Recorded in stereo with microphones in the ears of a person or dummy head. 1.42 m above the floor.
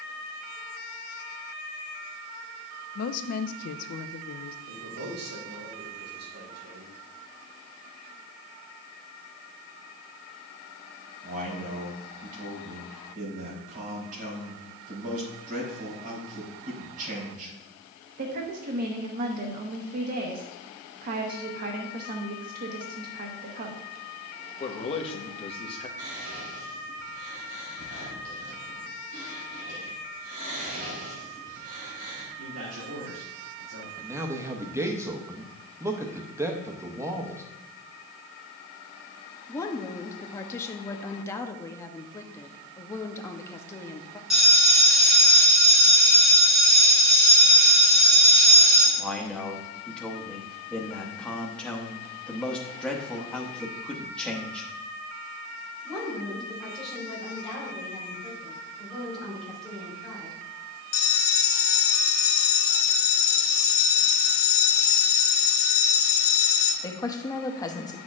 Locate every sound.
3.0 s a woman speaking: 45° left (ahead or behind), 0.5 m
4.7 s a man speaking: 65° right (ahead or behind), 3.5 m
11.2 s a man speaking: 45° right (ahead or behind), 3.5 m
18.2 s a woman speaking: 55° right (ahead or behind), 0.9 m
24.6 s a man speaking: 35° left (ahead or behind), 1.0 m
26.0 s whispering: 45° right (ahead or behind), 3.5 m
32.4 s a man speaking: 70° right (ahead or behind), 1.6 m
34.0 s a man speaking: 15° right (ahead or behind), 0.6 m
39.5 s a woman speaking: 20° left (ahead or behind), 0.7 m
44.3 s a bell: centre (ahead or behind), 3.5 m
49.0 s a man speaking: centre (ahead or behind), 0.8 m
55.8 s a woman speaking: 5° left (ahead or behind), 4 m
60.9 s a bell: 70° left (ahead or behind), 1.4 m
66.8 s a woman speaking: 20° left (ahead or behind), 0.7 m